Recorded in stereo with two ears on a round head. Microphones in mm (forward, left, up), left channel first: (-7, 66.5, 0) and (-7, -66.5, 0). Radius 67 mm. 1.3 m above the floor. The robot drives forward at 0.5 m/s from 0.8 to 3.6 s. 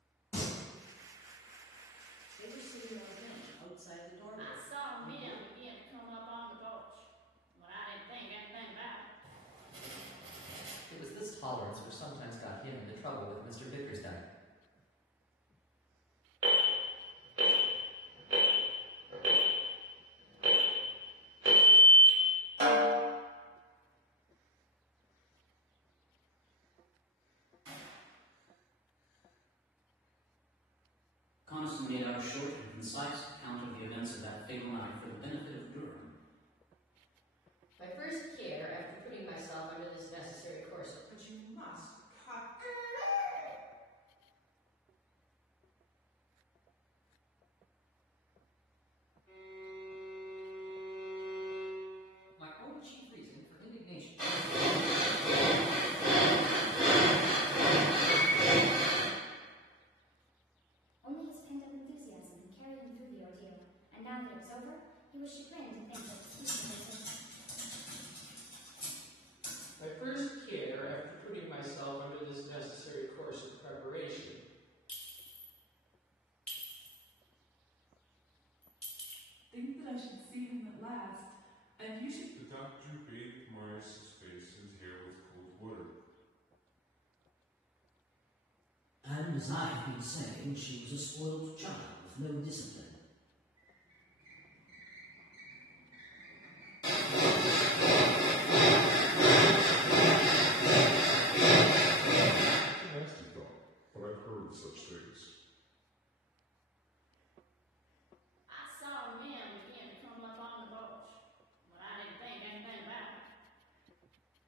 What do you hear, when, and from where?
0.3 s singing: 20° left (ahead or behind), 1.0 m
2.4 s a woman speaking: 55° left (ahead or behind), 0.8 m; by 5.4 s 35° left (ahead or behind), 1.2 m
4.4 s a woman speaking: 45° right (ahead or behind), 0.7 m
9.2 s writing: 30° right (ahead or behind), 0.5 m
10.9 s a man speaking: 35° left (ahead or behind), 0.8 m
16.4 s an alarm: 40° right (ahead or behind), 0.8 m
22.6 s a snare drum: 45° right (ahead or behind), 0.9 m
27.6 s a gunshot: 30° right (ahead or behind), 1.1 m
31.5 s a man speaking: 30° left (ahead or behind), 1.4 m
37.8 s a woman speaking: 10° left (ahead or behind), 1.2 m
41.1 s a woman speaking: 20° left (ahead or behind), 2.0 m
42.6 s a baby crying: 45° right (ahead or behind), 1.2 m
49.3 s a violin: 20° left (ahead or behind), 0.8 m
52.4 s a man speaking: 40° left (ahead or behind), 1.0 m
54.2 s breathing: 5° left (ahead or behind), 1.3 m
58.1 s a piano: 30° left (ahead or behind), 1.0 m
61.0 s a woman speaking: 35° left (ahead or behind), 0.9 m
65.9 s typing on a keyboard: 35° left (ahead or behind), 1.8 m
69.8 s a woman speaking: 25° left (ahead or behind), 1.0 m
74.9 s a clink: 10° left (ahead or behind), 0.5 m
79.5 s a woman speaking: 5° right (ahead or behind), 1.5 m
82.4 s a man speaking: 15° right (ahead or behind), 1.7 m
89.0 s a man speaking: 10° right (ahead or behind), 1.1 m
93.6 s a squeak: 30° right (ahead or behind), 1.2 m
96.8 s breathing: 25° left (ahead or behind), 0.7 m
102.7 s a man speaking: 5° right (ahead or behind), 1.6 m
108.5 s a woman speaking: 25° right (ahead or behind), 0.6 m